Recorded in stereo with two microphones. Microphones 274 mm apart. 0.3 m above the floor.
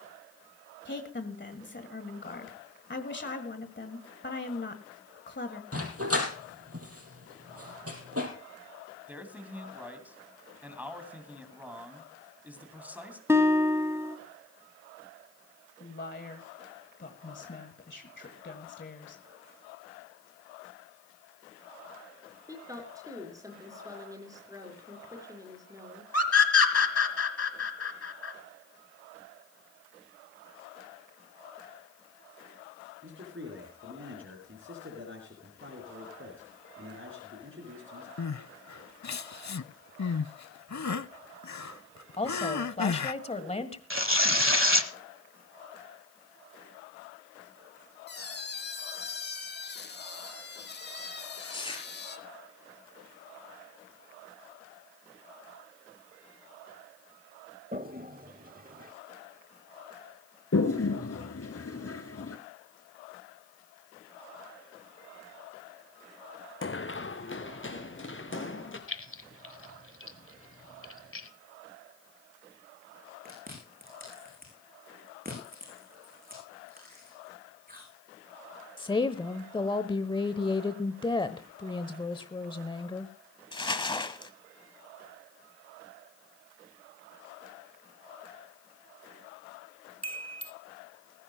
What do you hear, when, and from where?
0.8 s a woman speaking: 40° left (ahead or behind), 1.6 m
5.7 s a dog barking: 60° right (ahead or behind), 3.5 m
9.1 s a man speaking: 5° right (ahead or behind), 2.5 m
13.3 s a guitar: 10° right (ahead or behind), 1.0 m
15.8 s a woman speaking: 40° left (ahead or behind), 1.6 m
22.5 s a woman speaking: 10° right (ahead or behind), 4.5 m
26.1 s a scream: 60° left (ahead or behind), 1.8 m
33.0 s a man speaking: 50° right (ahead or behind), 4 m
38.2 s crying: 80° left, 0.5 m
42.2 s a woman speaking: 25° left (ahead or behind), 1.6 m
43.9 s tearing paper: 50° right (ahead or behind), 1.1 m
48.1 s a squeak: 40° left (ahead or behind), 1.3 m
51.2 s tearing paper: 15° left (ahead or behind), 5 m
57.7 s a toilet flushing: 30° right (ahead or behind), 0.9 m
60.5 s a toilet flushing: 60° left (ahead or behind), 1.6 m
66.6 s running footsteps: 50° left (ahead or behind), 1.1 m; by 68.8 s 45° left (ahead or behind), 4.5 m
68.9 s keys jangling: 50° left (ahead or behind), 1.2 m
73.2 s chewing: 35° right (ahead or behind), 6.5 m
78.8 s a woman speaking: 20° left (ahead or behind), 0.9 m
83.5 s crumpling: 15° left (ahead or behind), 1.0 m
90.0 s a chime: 65° right (ahead or behind), 1.0 m